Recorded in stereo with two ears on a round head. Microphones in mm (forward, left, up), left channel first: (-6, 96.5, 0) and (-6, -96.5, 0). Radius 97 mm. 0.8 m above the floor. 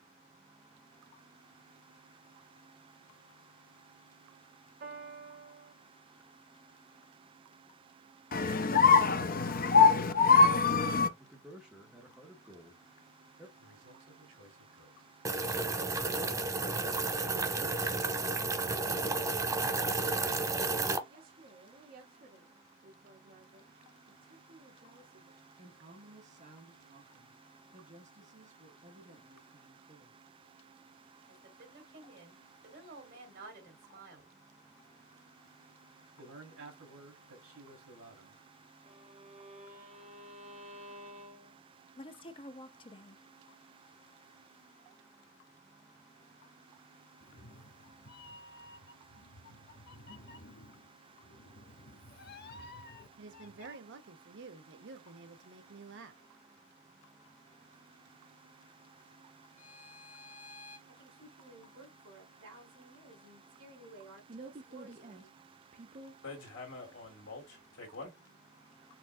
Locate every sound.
4.8 s a piano: 45° right (ahead or behind), 3 m
8.3 s a scream: 45° left (ahead or behind), 0.7 m
11.2 s a man speaking: 5° right (ahead or behind), 1.4 m
13.6 s a man speaking: 65° right (ahead or behind), 3 m
15.2 s boiling: 15° right (ahead or behind), 0.7 m
21.1 s a woman speaking: 45° right (ahead or behind), 1.5 m
25.6 s a woman speaking: 35° right (ahead or behind), 1.2 m
31.3 s a woman speaking: 50° right (ahead or behind), 4 m
36.2 s a man speaking: 70° right (ahead or behind), 3 m
38.8 s a violin: 35° right (ahead or behind), 1.4 m
42.0 s a woman speaking: 25° left (ahead or behind), 0.6 m
47.2 s a cat meowing: 50° left (ahead or behind), 0.7 m
53.2 s a woman speaking: 60° right (ahead or behind), 0.9 m
59.6 s a violin: 35° left (ahead or behind), 1.3 m
60.9 s a woman speaking: 70° right (ahead or behind), 3.5 m
64.3 s a woman speaking: 35° right (ahead or behind), 0.7 m
66.2 s hammering: 65° left (ahead or behind), 2.5 m